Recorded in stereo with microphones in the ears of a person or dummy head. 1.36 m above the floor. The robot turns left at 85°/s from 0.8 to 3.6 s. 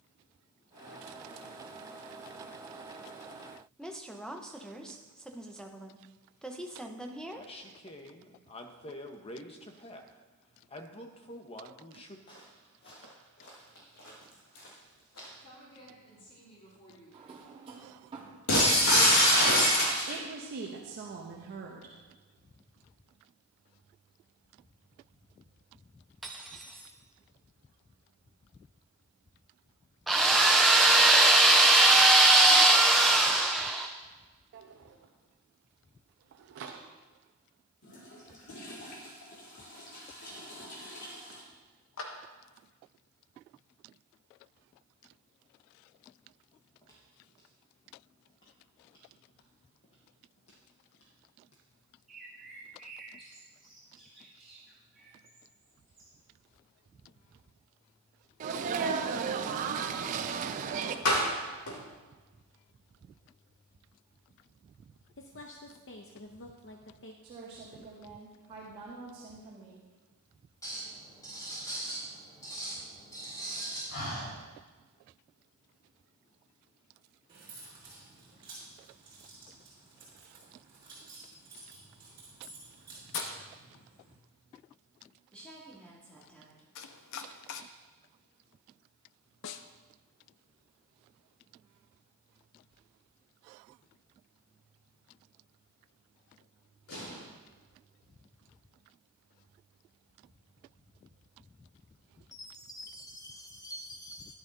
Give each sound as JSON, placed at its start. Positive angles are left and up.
{"t": 3.8, "sound": "a woman speaking", "side_deg": 0, "distance_m": 0.8}
{"t": 7.3, "sound": "a man speaking", "side_deg": 30, "distance_m": 1.0}
{"t": 12.3, "sound": "footsteps", "side_deg": 40, "distance_m": 2.5}
{"t": 15.4, "sound": "a woman speaking", "side_deg": 50, "distance_m": 3.0}
{"t": 17.1, "sound": "a drawer", "side_deg": -25, "distance_m": 1.2}
{"t": 18.5, "sound": "breaking glass", "side_deg": 75, "distance_m": 4.0}
{"t": 20.1, "sound": "a woman speaking", "side_deg": -55, "distance_m": 0.8}
{"t": 26.2, "sound": "cutlery clinking", "side_deg": 5, "distance_m": 0.7}
{"t": 30.1, "sound": "a drill", "side_deg": 0, "distance_m": 0.6}
{"t": 34.5, "sound": "a drawer", "side_deg": -50, "distance_m": 0.7}
{"t": 37.8, "sound": "a toilet flushing", "side_deg": 55, "distance_m": 2.0}
{"t": 42.0, "sound": "a clap", "side_deg": 75, "distance_m": 1.5}
{"t": 46.5, "sound": "footsteps", "side_deg": 20, "distance_m": 3.5}
{"t": 52.1, "sound": "a bird", "side_deg": 0, "distance_m": 2.5}
{"t": 58.4, "sound": "a sneeze", "side_deg": -40, "distance_m": 1.0}
{"t": 61.0, "sound": "a door slam", "side_deg": 80, "distance_m": 3.0}
{"t": 65.2, "sound": "a woman speaking", "side_deg": 55, "distance_m": 0.7}
{"t": 67.2, "sound": "a woman speaking", "side_deg": -30, "distance_m": 1.8}
{"t": 70.6, "sound": "a clink", "side_deg": 20, "distance_m": 4.0}
{"t": 73.9, "sound": "breathing", "side_deg": 60, "distance_m": 5.5}
{"t": 77.3, "sound": "keys jangling", "side_deg": -25, "distance_m": 3.5}
{"t": 83.1, "sound": "breaking glass", "side_deg": 55, "distance_m": 0.9}
{"t": 85.3, "sound": "a woman speaking", "side_deg": 5, "distance_m": 2.5}
{"t": 86.8, "sound": "chopping", "side_deg": 70, "distance_m": 0.6}
{"t": 89.4, "sound": "a snare drum", "side_deg": 60, "distance_m": 0.6}
{"t": 92.7, "sound": "a whoosh", "side_deg": 65, "distance_m": 4.5}
{"t": 96.9, "sound": "an explosion", "side_deg": 80, "distance_m": 5.5}
{"t": 102.3, "sound": "a chime", "side_deg": 20, "distance_m": 0.5}